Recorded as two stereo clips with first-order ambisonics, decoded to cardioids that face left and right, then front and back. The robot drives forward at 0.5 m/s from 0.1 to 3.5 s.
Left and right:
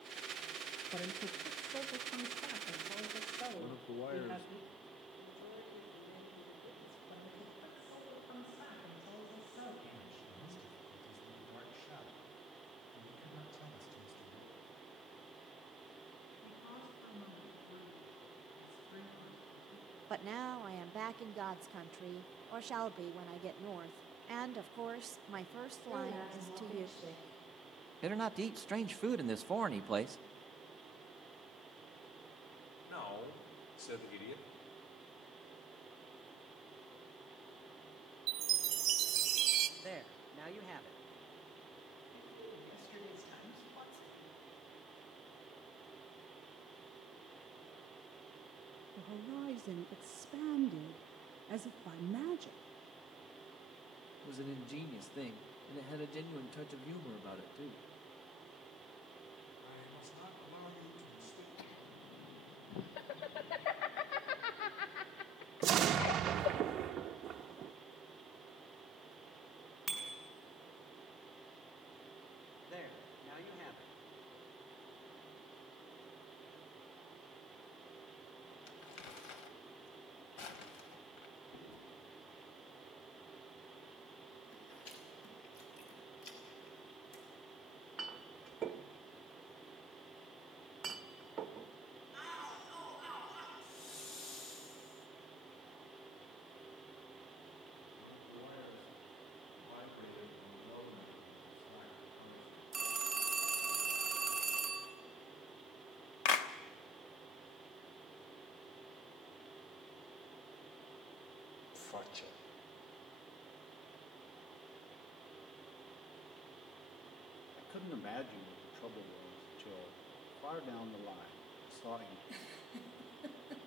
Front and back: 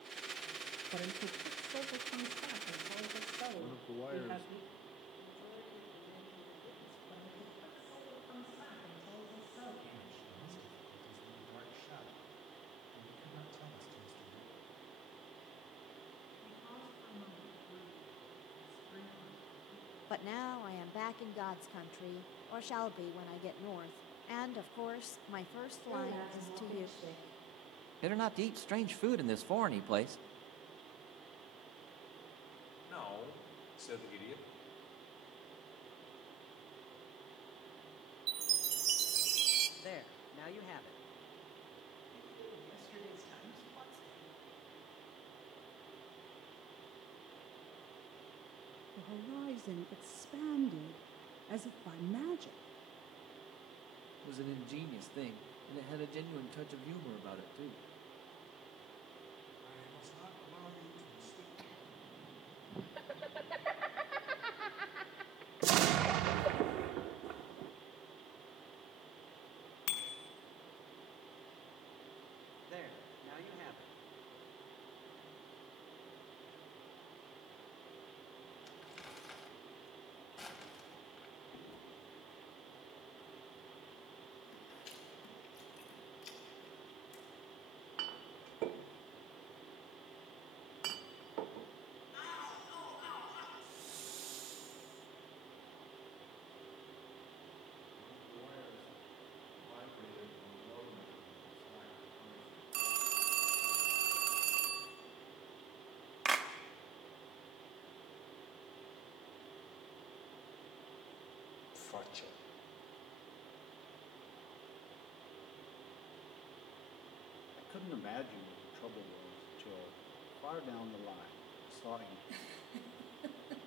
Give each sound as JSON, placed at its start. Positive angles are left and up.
{"t": 0.9, "sound": "a woman speaking", "azimuth_deg": 175, "distance_m": 0.8}
{"t": 3.6, "sound": "a man speaking", "azimuth_deg": 75, "distance_m": 0.9}
{"t": 5.2, "sound": "a woman speaking", "azimuth_deg": 50, "distance_m": 3.0}
{"t": 7.1, "sound": "a woman speaking", "azimuth_deg": 70, "distance_m": 6.5}
{"t": 9.8, "sound": "a man speaking", "azimuth_deg": 160, "distance_m": 5.0}
{"t": 16.4, "sound": "a woman speaking", "azimuth_deg": 85, "distance_m": 9.5}
{"t": 20.1, "sound": "a woman speaking", "azimuth_deg": -30, "distance_m": 0.5}
{"t": 25.9, "sound": "a woman speaking", "azimuth_deg": -165, "distance_m": 3.5}
{"t": 28.0, "sound": "a man speaking", "azimuth_deg": -160, "distance_m": 0.5}
{"t": 32.9, "sound": "a man speaking", "azimuth_deg": 55, "distance_m": 2.5}
{"t": 38.3, "sound": "a chime", "azimuth_deg": -140, "distance_m": 0.7}
{"t": 39.8, "sound": "a man speaking", "azimuth_deg": -10, "distance_m": 0.6}
{"t": 42.1, "sound": "a man speaking", "azimuth_deg": 115, "distance_m": 6.5}
{"t": 49.0, "sound": "a woman speaking", "azimuth_deg": -135, "distance_m": 0.5}
{"t": 54.2, "sound": "a man speaking", "azimuth_deg": 160, "distance_m": 1.0}
{"t": 59.6, "sound": "a man speaking", "azimuth_deg": 115, "distance_m": 4.5}
{"t": 61.6, "sound": "laughter", "azimuth_deg": 105, "distance_m": 0.6}
{"t": 65.6, "sound": "an explosion", "azimuth_deg": -145, "distance_m": 0.7}
{"t": 69.9, "sound": "a bicycle bell", "azimuth_deg": 0, "distance_m": 3.0}
{"t": 72.7, "sound": "a man speaking", "azimuth_deg": 155, "distance_m": 2.5}
{"t": 78.7, "sound": "crumpling", "azimuth_deg": 80, "distance_m": 1.8}
{"t": 81.5, "sound": "chewing", "azimuth_deg": 50, "distance_m": 4.0}
{"t": 88.0, "sound": "a clink", "azimuth_deg": -160, "distance_m": 1.1}
{"t": 92.1, "sound": "a shout", "azimuth_deg": -5, "distance_m": 3.0}
{"t": 93.6, "sound": "a hiss", "azimuth_deg": 150, "distance_m": 1.4}
{"t": 98.0, "sound": "a man speaking", "azimuth_deg": 100, "distance_m": 8.0}
{"t": 102.7, "sound": "a phone ringing", "azimuth_deg": -175, "distance_m": 3.0}
{"t": 106.2, "sound": "a clap", "azimuth_deg": 105, "distance_m": 1.2}
{"t": 111.8, "sound": "a man speaking", "azimuth_deg": 35, "distance_m": 1.9}
{"t": 117.6, "sound": "a man speaking", "azimuth_deg": 40, "distance_m": 1.6}
{"t": 122.3, "sound": "a giggle", "azimuth_deg": 180, "distance_m": 1.6}